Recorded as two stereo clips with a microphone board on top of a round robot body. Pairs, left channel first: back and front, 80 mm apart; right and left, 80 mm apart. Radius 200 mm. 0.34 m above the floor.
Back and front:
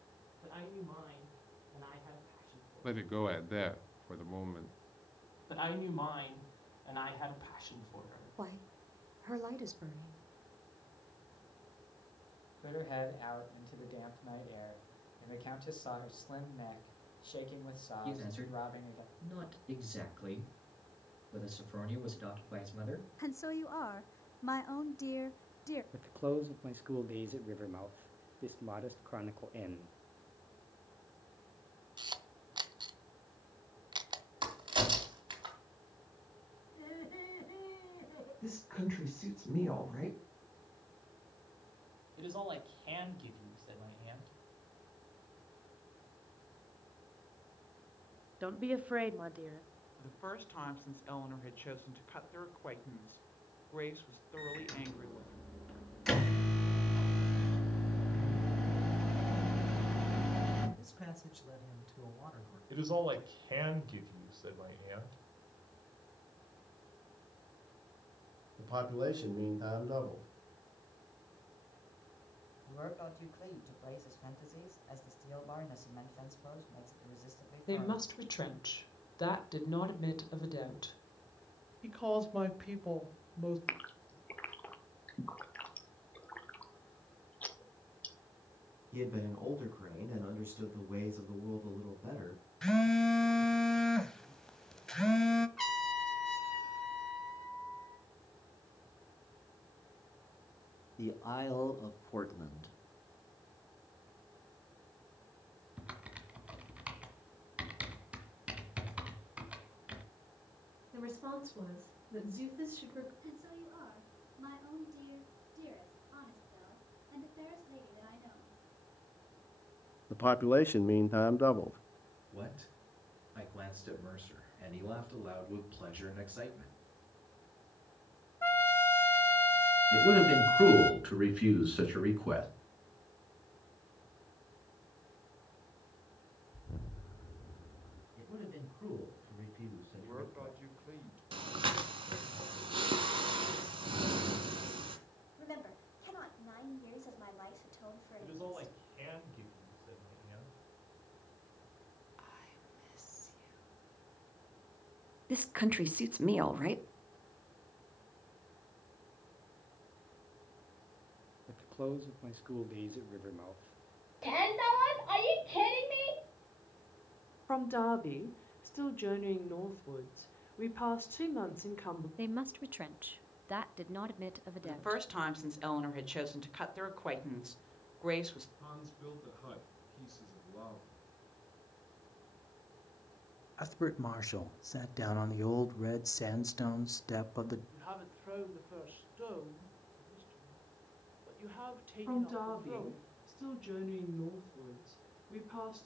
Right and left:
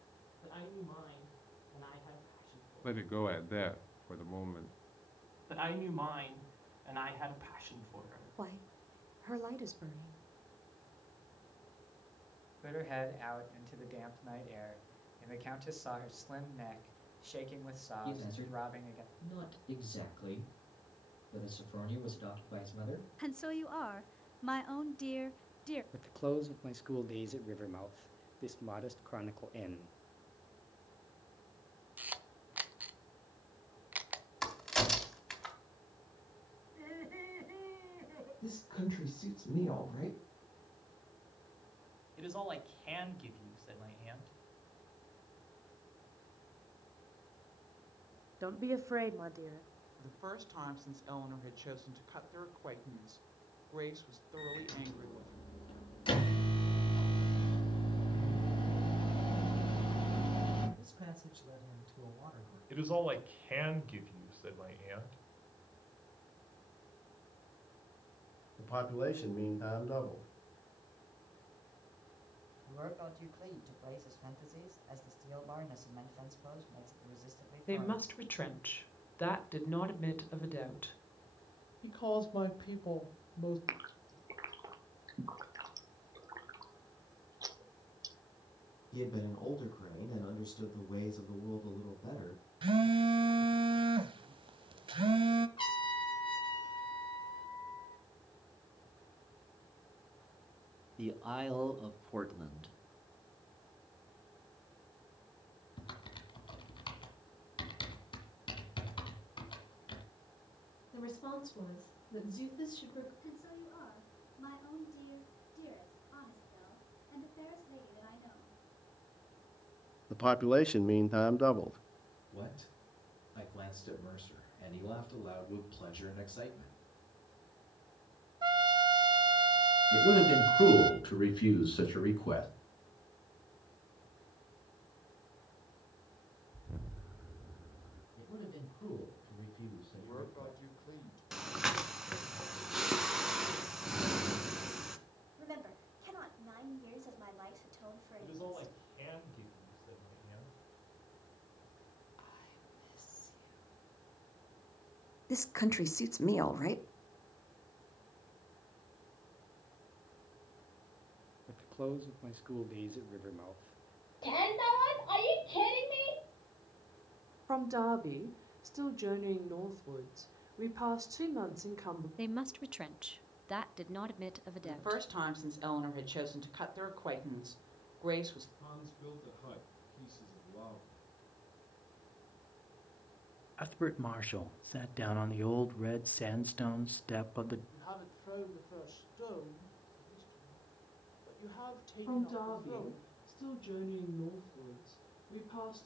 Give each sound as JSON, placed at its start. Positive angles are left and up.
{"t": 0.4, "sound": "a woman speaking", "azimuth_deg": -55, "distance_m": 5.5}
{"t": 2.8, "sound": "a man speaking", "azimuth_deg": -80, "distance_m": 1.2}
{"t": 5.5, "sound": "a woman speaking", "azimuth_deg": 150, "distance_m": 4.5}
{"t": 8.4, "sound": "a woman speaking", "azimuth_deg": 40, "distance_m": 1.4}
{"t": 12.6, "sound": "a man speaking", "azimuth_deg": 175, "distance_m": 3.0}
{"t": 18.0, "sound": "a man speaking", "azimuth_deg": -80, "distance_m": 7.0}
{"t": 23.2, "sound": "a woman speaking", "azimuth_deg": -165, "distance_m": 1.0}
{"t": 25.9, "sound": "a man speaking", "azimuth_deg": -5, "distance_m": 1.1}
{"t": 32.0, "sound": "a camera shutter", "azimuth_deg": 20, "distance_m": 1.0}
{"t": 34.4, "sound": "a crack", "azimuth_deg": -10, "distance_m": 3.5}
{"t": 36.8, "sound": "laughter", "azimuth_deg": 150, "distance_m": 5.0}
{"t": 38.4, "sound": "a woman speaking", "azimuth_deg": -95, "distance_m": 4.0}
{"t": 42.2, "sound": "a man speaking", "azimuth_deg": 10, "distance_m": 3.0}
{"t": 48.4, "sound": "a woman speaking", "azimuth_deg": 65, "distance_m": 1.4}
{"t": 50.0, "sound": "a woman speaking", "azimuth_deg": 120, "distance_m": 1.9}
{"t": 54.4, "sound": "a microwave", "azimuth_deg": -90, "distance_m": 5.0}
{"t": 60.8, "sound": "a man speaking", "azimuth_deg": 85, "distance_m": 3.5}
{"t": 62.7, "sound": "a man speaking", "azimuth_deg": 20, "distance_m": 2.5}
{"t": 68.6, "sound": "a man speaking", "azimuth_deg": -30, "distance_m": 3.5}
{"t": 72.7, "sound": "a man speaking", "azimuth_deg": 125, "distance_m": 4.0}
{"t": 77.7, "sound": "a woman speaking", "azimuth_deg": -155, "distance_m": 2.5}
{"t": 81.8, "sound": "a woman speaking", "azimuth_deg": -85, "distance_m": 2.5}
{"t": 83.7, "sound": "a gasp", "azimuth_deg": 110, "distance_m": 1.9}
{"t": 88.9, "sound": "a man speaking", "azimuth_deg": -65, "distance_m": 5.0}
{"t": 92.6, "sound": "a phone buzzing", "azimuth_deg": 95, "distance_m": 0.9}
{"t": 95.6, "sound": "a trumpet", "azimuth_deg": -90, "distance_m": 5.5}
{"t": 101.0, "sound": "a man speaking", "azimuth_deg": 160, "distance_m": 1.8}
{"t": 105.8, "sound": "typing on a keyboard", "azimuth_deg": -75, "distance_m": 2.0}
{"t": 110.9, "sound": "a woman speaking", "azimuth_deg": -60, "distance_m": 6.5}
{"t": 113.2, "sound": "a woman speaking", "azimuth_deg": -40, "distance_m": 7.5}
{"t": 120.1, "sound": "a man speaking", "azimuth_deg": -160, "distance_m": 0.8}
{"t": 122.3, "sound": "a man speaking", "azimuth_deg": -70, "distance_m": 7.0}
{"t": 128.4, "sound": "a trumpet", "azimuth_deg": 115, "distance_m": 1.0}
{"t": 129.9, "sound": "a man speaking", "azimuth_deg": -75, "distance_m": 7.0}
{"t": 136.5, "sound": "an explosion", "azimuth_deg": 155, "distance_m": 1.3}
{"t": 138.2, "sound": "a man speaking", "azimuth_deg": -65, "distance_m": 5.5}
{"t": 140.0, "sound": "a man speaking", "azimuth_deg": -65, "distance_m": 2.5}
{"t": 141.3, "sound": "breathing", "azimuth_deg": 5, "distance_m": 1.6}
{"t": 145.4, "sound": "a woman speaking", "azimuth_deg": 130, "distance_m": 4.0}
{"t": 148.2, "sound": "a man speaking", "azimuth_deg": -65, "distance_m": 5.5}
{"t": 152.2, "sound": "whispering", "azimuth_deg": -85, "distance_m": 6.0}
{"t": 155.3, "sound": "a woman speaking", "azimuth_deg": -65, "distance_m": 1.1}
{"t": 161.5, "sound": "a man speaking", "azimuth_deg": 40, "distance_m": 1.4}
{"t": 164.2, "sound": "a shout", "azimuth_deg": -85, "distance_m": 4.0}
{"t": 167.5, "sound": "a woman speaking", "azimuth_deg": 120, "distance_m": 2.0}
{"t": 172.2, "sound": "a woman speaking", "azimuth_deg": 25, "distance_m": 1.0}
{"t": 174.6, "sound": "a woman speaking", "azimuth_deg": 80, "distance_m": 2.0}
{"t": 178.6, "sound": "a man speaking", "azimuth_deg": -90, "distance_m": 7.5}
{"t": 183.6, "sound": "a man speaking", "azimuth_deg": -155, "distance_m": 1.1}
{"t": 187.7, "sound": "a woman speaking", "azimuth_deg": -65, "distance_m": 2.0}
{"t": 192.1, "sound": "a woman speaking", "azimuth_deg": -80, "distance_m": 6.5}